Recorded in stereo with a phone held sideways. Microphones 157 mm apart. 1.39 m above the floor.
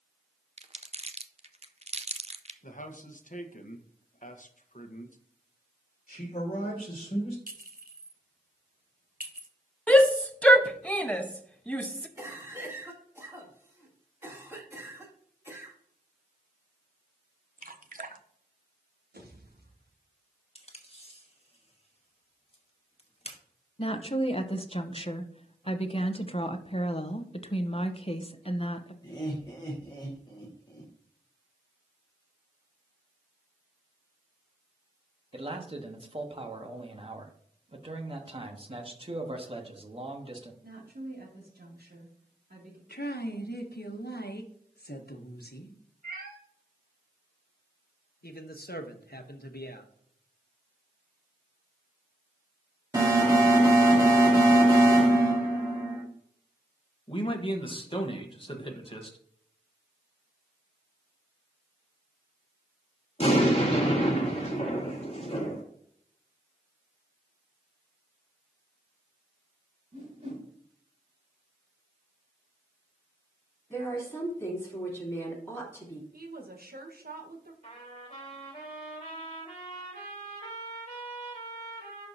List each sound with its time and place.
0.6 s crumpling: 40° right (ahead or behind), 0.6 m
2.6 s a man speaking: 50° left (ahead or behind), 0.9 m
6.1 s a man speaking: 35° left (ahead or behind), 1.9 m
7.5 s a clink: 60° right (ahead or behind), 0.9 m
9.9 s a shout: 10° left (ahead or behind), 0.8 m
12.2 s a cough: 15° right (ahead or behind), 2 m
17.6 s dripping: 55° right (ahead or behind), 0.6 m
19.1 s a pop: 70° right (ahead or behind), 1.3 m
20.6 s tape being pulled: 40° left (ahead or behind), 1.1 m
23.8 s a woman speaking: 35° left (ahead or behind), 0.7 m
29.0 s laughter: 25° left (ahead or behind), 1.1 m
35.3 s a man speaking: 35° right (ahead or behind), 1.1 m
40.6 s a woman speaking: 70° right (ahead or behind), 2.5 m
42.9 s a woman speaking: 75° left (ahead or behind), 1.1 m
46.0 s a cat meowing: 65° right (ahead or behind), 1.9 m
48.2 s a man speaking: 70° left (ahead or behind), 0.9 m
52.9 s an alarm: 25° right (ahead or behind), 3.5 m
57.1 s a man speaking: 30° left (ahead or behind), 1.1 m
63.2 s an explosion: 40° left (ahead or behind), 1.6 m
69.9 s a whoosh: 45° right (ahead or behind), 3 m
73.7 s a woman speaking: 15° left (ahead or behind), 2.5 m
76.1 s a woman speaking: 65° right (ahead or behind), 1.2 m
77.6 s a trumpet: 35° left (ahead or behind), 2 m